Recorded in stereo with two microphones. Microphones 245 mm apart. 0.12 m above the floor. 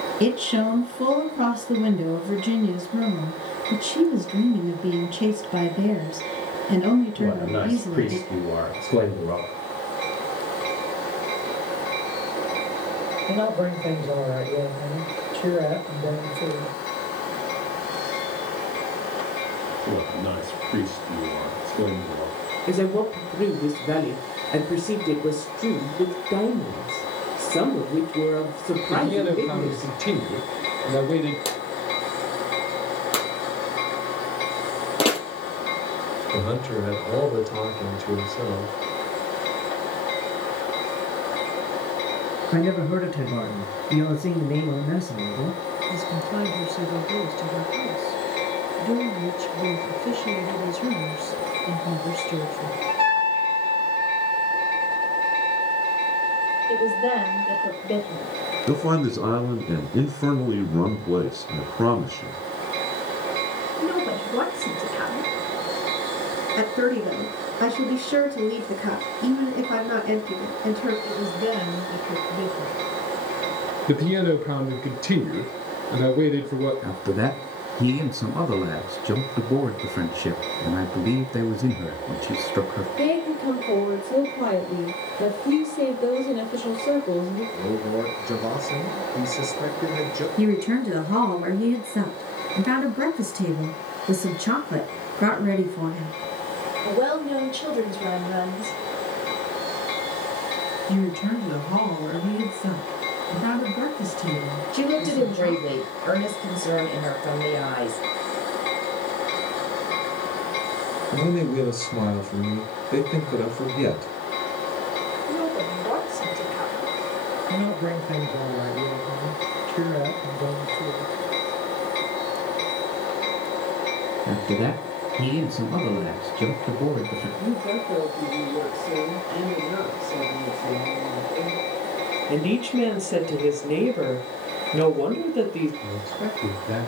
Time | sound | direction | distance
0.2 | a woman speaking | 30° right (ahead or behind) | 1.9 m
7.2 | a man speaking | 55° left (ahead or behind) | 2.5 m
13.3 | a man speaking | 20° right (ahead or behind) | 5 m
19.9 | a man speaking | 65° right (ahead or behind) | 3 m
22.7 | a woman speaking | 15° left (ahead or behind) | 2.0 m
28.9 | a man speaking | centre (ahead or behind) | 3.5 m
31.4 | a drawer | 20° left (ahead or behind) | 2 m
36.3 | a man speaking | centre (ahead or behind) | 2 m
42.5 | a man speaking | 40° left (ahead or behind) | 1.7 m
45.9 | a woman speaking | 25° right (ahead or behind) | 1.9 m
52.9 | a trumpet | 20° right (ahead or behind) | 1.4 m
56.7 | a woman speaking | 30° left (ahead or behind) | 4.5 m
58.7 | a man speaking | 15° right (ahead or behind) | 1.4 m
63.8 | a woman speaking | 5° left (ahead or behind) | 1.5 m
66.6 | a woman speaking | 45° right (ahead or behind) | 4 m
71.0 | a woman speaking | 30° right (ahead or behind) | 1.6 m
73.9 | a man speaking | 40° right (ahead or behind) | 1.5 m
76.8 | a man speaking | 15° right (ahead or behind) | 1.2 m
83.0 | a woman speaking | 40° left (ahead or behind) | 4.5 m
87.5 | a man speaking | 15° right (ahead or behind) | 1.7 m
90.4 | a woman speaking | 40° right (ahead or behind) | 1.9 m
96.8 | a woman speaking | 40° right (ahead or behind) | 4 m
100.9 | a woman speaking | 65° left (ahead or behind) | 3.5 m
104.7 | a woman speaking | 55° left (ahead or behind) | 3 m
111.1 | a man speaking | 40° left (ahead or behind) | 2 m
115.3 | a woman speaking | centre (ahead or behind) | 4.5 m
117.5 | a man speaking | 50° right (ahead or behind) | 2 m
124.3 | a man speaking | 25° right (ahead or behind) | 1.6 m
127.4 | a woman speaking | 25° right (ahead or behind) | 3 m
132.3 | a woman speaking | 30° right (ahead or behind) | 3 m
135.8 | a man speaking | 40° right (ahead or behind) | 3 m